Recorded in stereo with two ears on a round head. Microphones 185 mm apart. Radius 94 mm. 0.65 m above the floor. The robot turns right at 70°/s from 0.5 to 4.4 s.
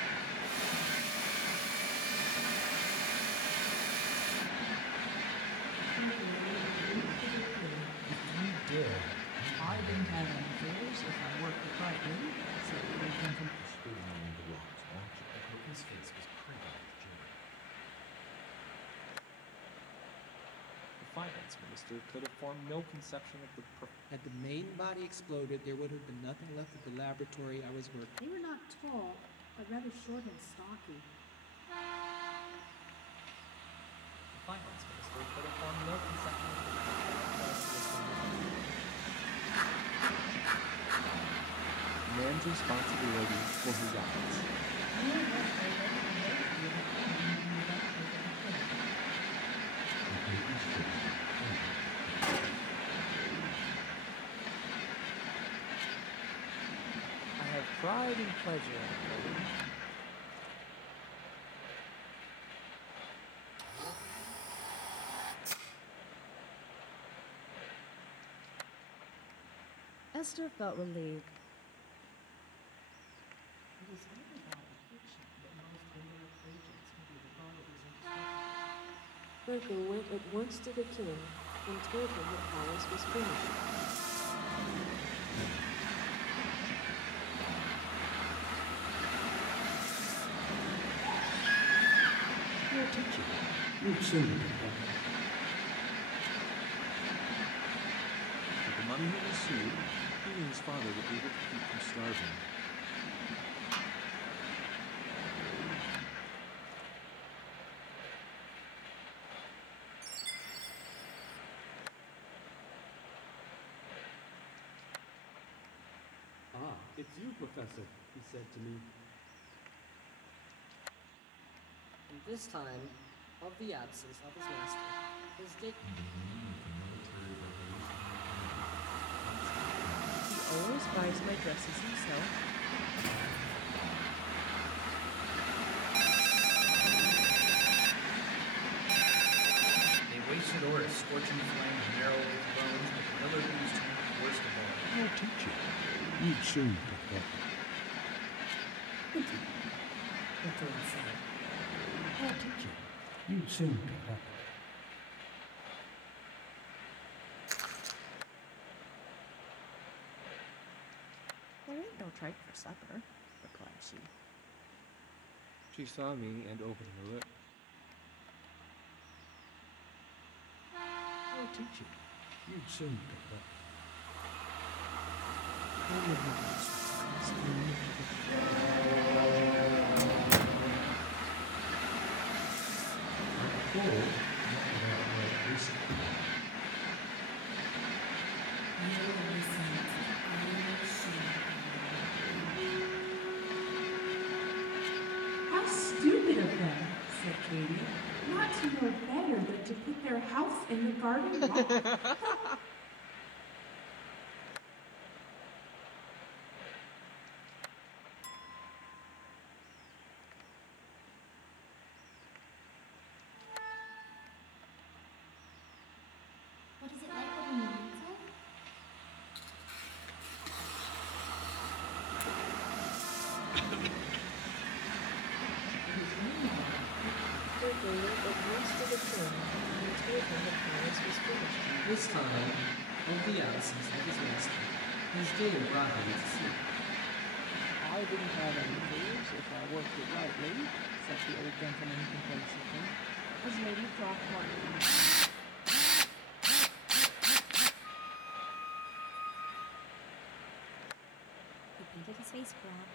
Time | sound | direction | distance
6.0 | a woman speaking | 35° left (ahead or behind) | 10 m
8.1 | a man speaking | 60° right (ahead or behind) | 3 m
9.6 | a woman speaking | 20° right (ahead or behind) | 4.5 m
13.6 | a man speaking | 10° left (ahead or behind) | 3 m
15.3 | a man speaking | 80° left | 5 m
21.0 | a man speaking | 20° left (ahead or behind) | 1.1 m
24.1 | a woman speaking | 55° left (ahead or behind) | 1.7 m
28.2 | a woman speaking | 60° left (ahead or behind) | 1.5 m
34.3 | a man speaking | 5° left (ahead or behind) | 3.5 m
39.5 | a clap | 45° right (ahead or behind) | 5 m
42.1 | a man speaking | 20° right (ahead or behind) | 0.8 m
44.9 | a woman speaking | 10° left (ahead or behind) | 4.5 m
50.1 | a man speaking | 25° left (ahead or behind) | 3 m
52.2 | a gunshot | 10° left (ahead or behind) | 1.9 m
57.4 | a man speaking | 25° left (ahead or behind) | 0.5 m
63.6 | a blender | 20° right (ahead or behind) | 1.5 m
65.5 | a thud | 15° right (ahead or behind) | 4.5 m
70.1 | a woman speaking | 20° left (ahead or behind) | 0.5 m
73.8 | a woman speaking | 20° right (ahead or behind) | 7 m
79.5 | a woman speaking | 15° left (ahead or behind) | 2 m
85.2 | a whoosh | 40° left (ahead or behind) | 5 m
91.0 | a baby crying | 5° left (ahead or behind) | 7 m
92.7 | a man speaking | 30° right (ahead or behind) | 7 m
98.7 | a man speaking | 5° left (ahead or behind) | 0.9 m
103.7 | a gunshot | 75° right (ahead or behind) | 0.7 m
110.0 | a chime | 50° right (ahead or behind) | 4 m
116.5 | a man speaking | 40° left (ahead or behind) | 1.9 m
122.1 | a man speaking | 20° right (ahead or behind) | 2.5 m
125.8 | a man speaking | 75° left (ahead or behind) | 5 m
130.3 | a woman speaking | 45° left (ahead or behind) | 0.7 m
133.0 | an explosion | 5° left (ahead or behind) | 7 m
135.9 | a ringtone | 80° right | 0.7 m
140.1 | a man speaking | 45° right (ahead or behind) | 4 m
144.9 | a man speaking | 40° left (ahead or behind) | 0.7 m
149.1 | a woman speaking | 20° left (ahead or behind) | 2.5 m
152.2 | a man speaking | 10° left (ahead or behind) | 3.5 m
157.5 | crumpling | 15° right (ahead or behind) | 2.0 m
161.7 | a woman speaking | 15° left (ahead or behind) | 0.7 m
165.7 | a man speaking | 35° right (ahead or behind) | 0.6 m
171.3 | a man speaking | 55° left (ahead or behind) | 2 m
175.9 | a man speaking | 65° right (ahead or behind) | 1.3 m
178.2 | singing | 70° left (ahead or behind) | 2 m
180.0 | a microwave | 15° right (ahead or behind) | 0.5 m
183.4 | a man speaking | 15° left (ahead or behind) | 7.5 m
185.9 | knocking | 60° left (ahead or behind) | 5 m
188.8 | a woman speaking | 50° left (ahead or behind) | 9.5 m
192.5 | a flute | 10° right (ahead or behind) | 5.5 m
195.5 | a woman speaking | 10° right (ahead or behind) | 8 m
201.3 | laughter | 20° left (ahead or behind) | 0.9 m
208.2 | a clink | 70° left (ahead or behind) | 3 m
213.3 | a squeak | 70° left (ahead or behind) | 5 m
216.8 | a woman speaking | 30° right (ahead or behind) | 5 m
219.3 | tearing paper | 55° left (ahead or behind) | 5.5 m
223.5 | a cough | 60° right (ahead or behind) | 1.8 m
225.9 | a woman speaking | 75° left (ahead or behind) | 4.5 m
227.6 | a woman speaking | 30° left (ahead or behind) | 2.5 m
231.7 | a man speaking | 30° left (ahead or behind) | 5.5 m
237.8 | a woman speaking | 25° left (ahead or behind) | 1.3 m
243.4 | a woman speaking | 15° right (ahead or behind) | 1.3 m
244.8 | a drill | 5° right (ahead or behind) | 0.7 m
247.8 | a flute | 15° left (ahead or behind) | 6.5 m
251.8 | a woman speaking | 30° left (ahead or behind) | 1.1 m